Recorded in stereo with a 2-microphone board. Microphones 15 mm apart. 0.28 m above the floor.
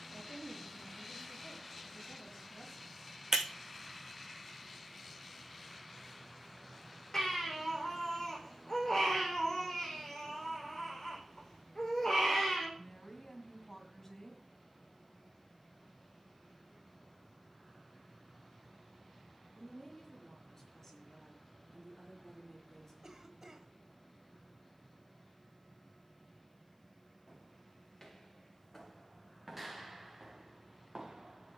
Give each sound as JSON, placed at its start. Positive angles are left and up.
{"t": 0.1, "sound": "a woman speaking", "side_deg": 40, "distance_m": 2.0}
{"t": 3.3, "sound": "breaking glass", "side_deg": -30, "distance_m": 1.0}
{"t": 7.1, "sound": "a baby crying", "side_deg": 25, "distance_m": 5.0}
{"t": 12.8, "sound": "a woman speaking", "side_deg": 25, "distance_m": 1.9}
{"t": 19.5, "sound": "a woman speaking", "side_deg": 20, "distance_m": 4.5}
{"t": 23.0, "sound": "a cough", "side_deg": -35, "distance_m": 1.3}
{"t": 27.3, "sound": "footsteps", "side_deg": 25, "distance_m": 5.0}